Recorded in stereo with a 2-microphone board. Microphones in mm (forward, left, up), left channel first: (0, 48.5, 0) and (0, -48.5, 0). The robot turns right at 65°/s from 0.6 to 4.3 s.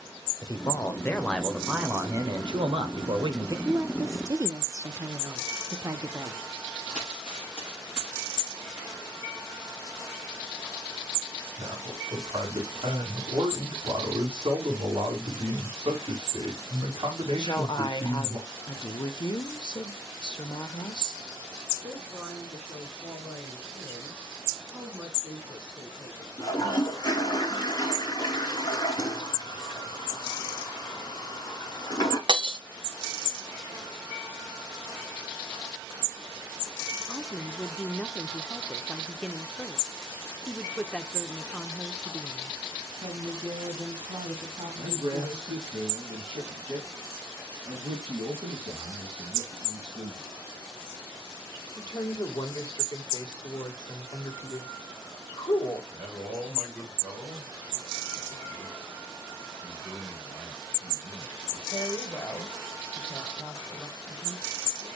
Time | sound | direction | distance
0.4 | a man speaking | 120° left | 1.4 m
3.6 | a woman speaking | 125° right | 0.8 m
6.8 | crumpling | 10° right (ahead or behind) | 6.5 m
11.6 | a man speaking | 50° right (ahead or behind) | 3.5 m
17.4 | a woman speaking | 50° left (ahead or behind) | 1.2 m
21.8 | a woman speaking | 5° right (ahead or behind) | 5 m
26.4 | a toilet flushing | 45° left (ahead or behind) | 2 m
32.3 | breaking glass | 55° right (ahead or behind) | 1.1 m
37.1 | a woman speaking | 5° left (ahead or behind) | 0.7 m
43.0 | a woman speaking | 65° right (ahead or behind) | 2.5 m
44.8 | a man speaking | 35° right (ahead or behind) | 3.5 m
51.7 | a woman speaking | 45° left (ahead or behind) | 2 m
55.9 | a man speaking | 20° right (ahead or behind) | 6 m
61.7 | a woman speaking | 25° left (ahead or behind) | 2 m